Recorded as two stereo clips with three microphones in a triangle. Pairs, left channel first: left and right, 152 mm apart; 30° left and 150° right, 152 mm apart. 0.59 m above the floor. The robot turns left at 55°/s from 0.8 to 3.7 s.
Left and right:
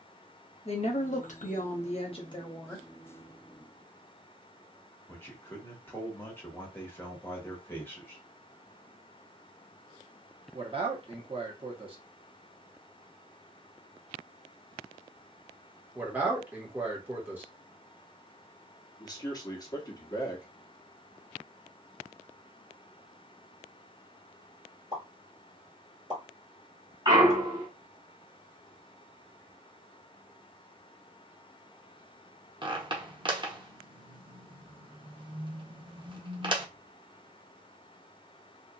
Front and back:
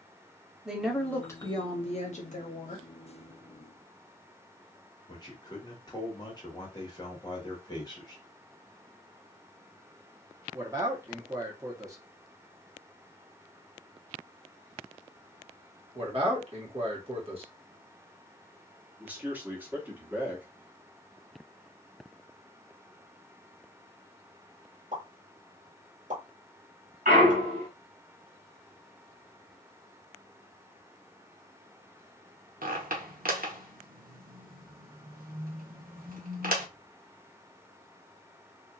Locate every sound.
0.7 s a woman speaking: 125° left, 1.0 m; by 2.9 s 10° left, 1.0 m
5.1 s a man speaking: 35° left, 1.3 m
10.5 s a man speaking: 100° right, 1.0 m
15.9 s a man speaking: 160° right, 1.4 m
19.0 s a man speaking: 140° left, 1.0 m
24.9 s a pop: 150° right, 1.8 m
27.1 s a clunk: 150° right, 1.9 m
32.6 s a squeak: 150° right, 0.8 m